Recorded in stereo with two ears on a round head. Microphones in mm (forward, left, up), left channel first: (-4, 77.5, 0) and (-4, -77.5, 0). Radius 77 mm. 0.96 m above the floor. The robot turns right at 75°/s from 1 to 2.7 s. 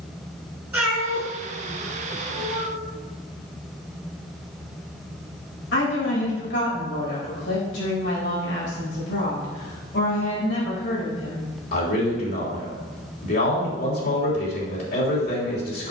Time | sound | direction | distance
0.7 | a cat meowing | 10° right (ahead or behind) | 4 m
5.7 | a woman speaking | 70° left (ahead or behind) | 4.5 m
11.7 | a man speaking | 60° left (ahead or behind) | 3 m